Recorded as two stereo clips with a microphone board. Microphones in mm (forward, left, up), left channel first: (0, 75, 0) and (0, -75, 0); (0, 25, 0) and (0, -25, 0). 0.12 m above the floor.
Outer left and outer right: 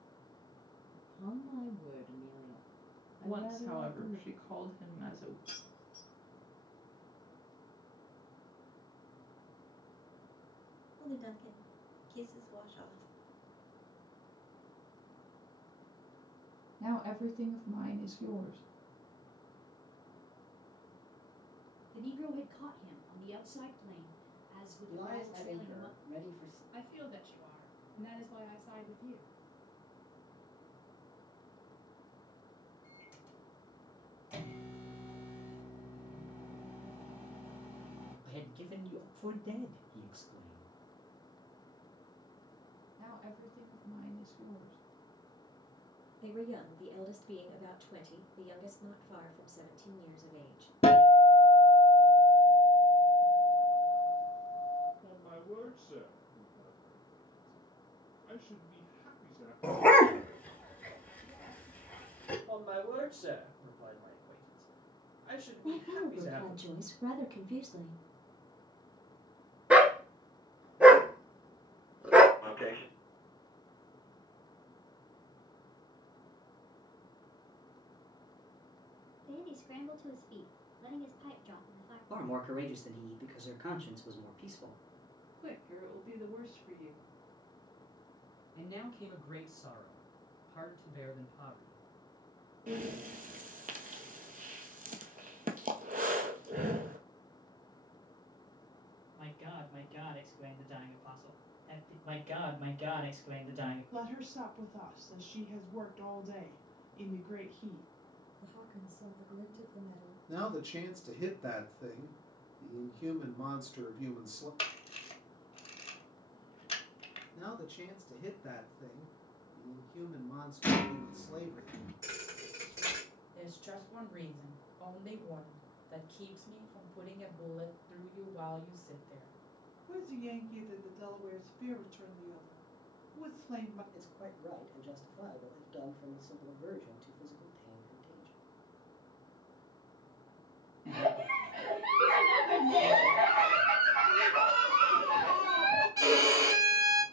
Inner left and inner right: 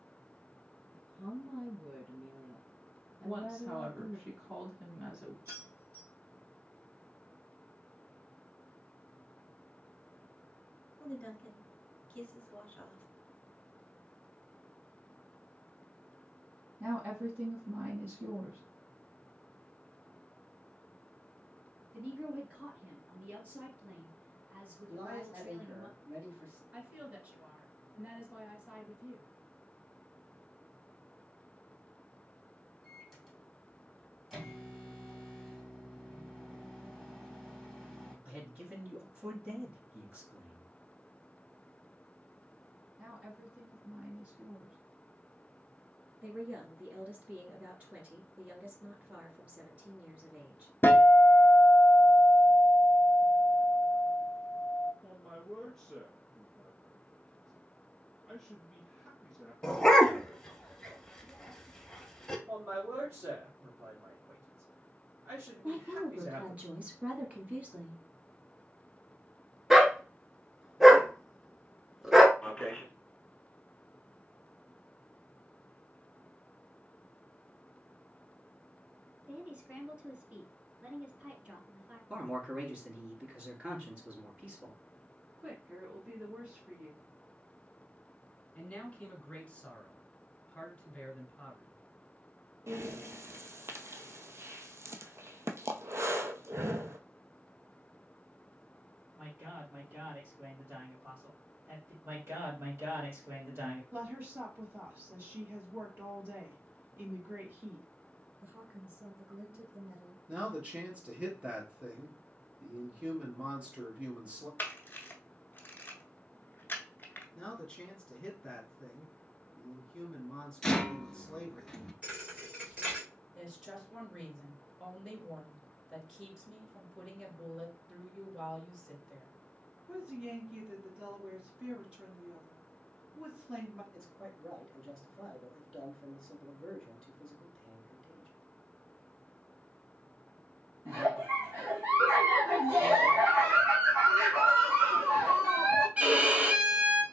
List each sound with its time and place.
0.9 s a woman speaking: 5° left (ahead or behind), 2 m
3.2 s a woman speaking: 15° right (ahead or behind), 1.3 m
5.5 s keys jangling: 60° right (ahead or behind), 2.5 m
11.0 s a woman speaking: 20° left (ahead or behind), 1.3 m
16.8 s a woman speaking: 45° right (ahead or behind), 2.5 m
21.9 s a woman speaking: 35° right (ahead or behind), 2 m
24.9 s a man speaking: 50° right (ahead or behind), 2.5 m
26.7 s a woman speaking: 30° right (ahead or behind), 1.4 m
32.8 s a microwave: 10° right (ahead or behind), 2.5 m
38.2 s a man speaking: 35° right (ahead or behind), 1.9 m
43.0 s a woman speaking: 25° right (ahead or behind), 1.2 m
46.2 s a woman speaking: 30° right (ahead or behind), 1.6 m
50.8 s a guitar: 40° left (ahead or behind), 0.6 m
55.0 s a man speaking: 5° left (ahead or behind), 2 m
59.6 s a dog barking: 10° left (ahead or behind), 0.7 m
62.5 s a man speaking: 40° right (ahead or behind), 2.5 m
65.6 s a woman speaking: 30° right (ahead or behind), 1.7 m
69.7 s a dog barking: 10° right (ahead or behind), 0.6 m
72.4 s a man speaking: 15° left (ahead or behind), 1.0 m
79.3 s a woman speaking: 30° right (ahead or behind), 1.5 m
82.1 s a man speaking: 25° right (ahead or behind), 2 m
85.4 s a woman speaking: 30° right (ahead or behind), 1.3 m
88.5 s a man speaking: 25° left (ahead or behind), 1.2 m
92.7 s breathing: 65° right (ahead or behind), 0.5 m
99.2 s a man speaking: 40° right (ahead or behind), 2.5 m
102.0 s a man speaking: 55° right (ahead or behind), 3 m
103.9 s a woman speaking: 55° right (ahead or behind), 3 m
108.4 s a woman speaking: 40° right (ahead or behind), 1.8 m
110.3 s a man speaking: 25° right (ahead or behind), 1.8 m
114.6 s a camera shutter: 40° left (ahead or behind), 0.6 m
117.3 s a man speaking: 10° left (ahead or behind), 1.7 m
120.6 s a rattle: 10° left (ahead or behind), 0.5 m
122.0 s a thud: 25° right (ahead or behind), 2.5 m
123.3 s a woman speaking: 10° right (ahead or behind), 1.9 m
129.9 s a woman speaking: 25° right (ahead or behind), 1.9 m
133.9 s a man speaking: centre (ahead or behind), 2.0 m
140.8 s a giggle: 70° right (ahead or behind), 3 m
146.0 s a violin: 25° right (ahead or behind), 0.5 m